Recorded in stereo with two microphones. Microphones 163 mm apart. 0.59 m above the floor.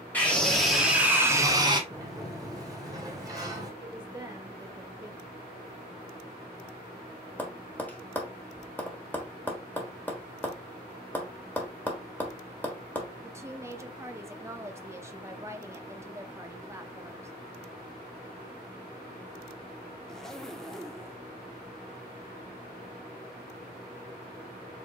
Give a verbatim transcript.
The issue by writing it into their party platforms.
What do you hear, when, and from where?
0.1 s a scream: 10° left (ahead or behind), 1.3 m; by 1.8 s 25° right (ahead or behind), 1.2 m
1.9 s a sliding door: 20° right (ahead or behind), 1.5 m
3.8 s a woman speaking: 15° right (ahead or behind), 1.0 m
7.4 s tapping: 10° left (ahead or behind), 1.3 m
13.2 s a woman speaking: 15° right (ahead or behind), 0.7 m
20.1 s a zipper: 5° left (ahead or behind), 0.6 m